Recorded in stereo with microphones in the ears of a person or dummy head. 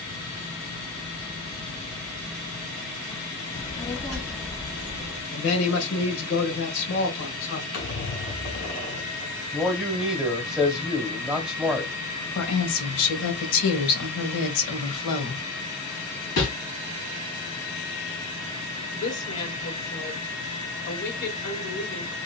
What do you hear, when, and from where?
3.5 s a child speaking: 25° left (ahead or behind), 0.7 m; by 5.2 s 20° right (ahead or behind), 0.9 m
5.3 s a man speaking: 65° left (ahead or behind), 1.1 m
7.7 s a squeak: 45° left (ahead or behind), 1.4 m
9.5 s a man speaking: 5° right (ahead or behind), 1.5 m
12.3 s a woman speaking: 75° left (ahead or behind), 1.5 m
16.4 s a whoosh: 90° left, 2 m
18.9 s a woman speaking: 60° left (ahead or behind), 1.6 m